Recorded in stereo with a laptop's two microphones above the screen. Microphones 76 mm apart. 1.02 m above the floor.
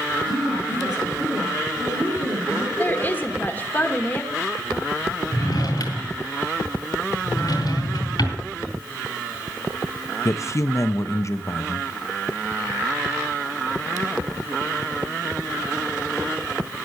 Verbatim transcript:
There isn't much fun in it. Yet few men were injured by them.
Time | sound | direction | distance
0.2 | a woman speaking | 80° right | 6.5 m
2.8 | a woman speaking | 25° left (ahead or behind) | 1.5 m
5.3 | a drawer | 70° left (ahead or behind) | 2.5 m
10.2 | a man speaking | 45° left (ahead or behind) | 0.5 m